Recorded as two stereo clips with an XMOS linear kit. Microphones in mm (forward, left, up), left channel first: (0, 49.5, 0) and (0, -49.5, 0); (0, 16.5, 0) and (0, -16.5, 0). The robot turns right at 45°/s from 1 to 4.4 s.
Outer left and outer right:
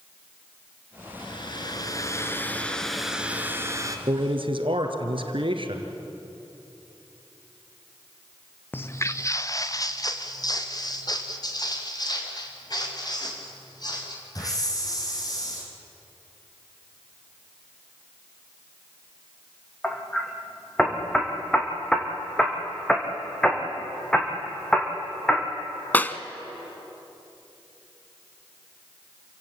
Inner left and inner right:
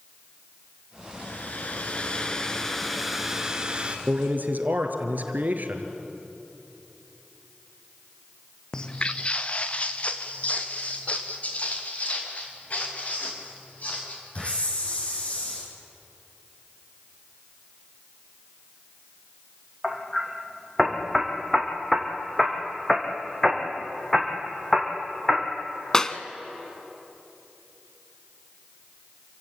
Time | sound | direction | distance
1.2 | a hair dryer | 100° left | 2.0 m
4.1 | a man speaking | 55° right (ahead or behind) | 2 m
8.7 | footsteps | 20° left (ahead or behind) | 0.6 m
14.3 | a hiss | 40° left (ahead or behind) | 4.5 m
19.8 | hammering | 5° left (ahead or behind) | 2.5 m
25.9 | a clap | 20° left (ahead or behind) | 1.0 m